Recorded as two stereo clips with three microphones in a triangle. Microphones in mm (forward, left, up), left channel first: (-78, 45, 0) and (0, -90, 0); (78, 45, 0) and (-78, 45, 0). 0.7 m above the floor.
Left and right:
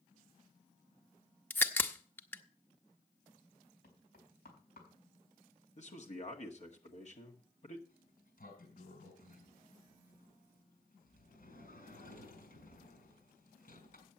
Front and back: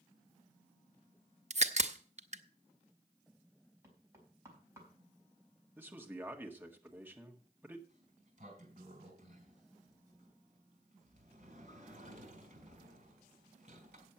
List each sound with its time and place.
1.5 s a crack: 165° right, 0.8 m
3.8 s knocking: 110° left, 4.5 m
5.8 s a man speaking: 105° left, 1.6 m
7.9 s a sliding door: 140° left, 3.5 m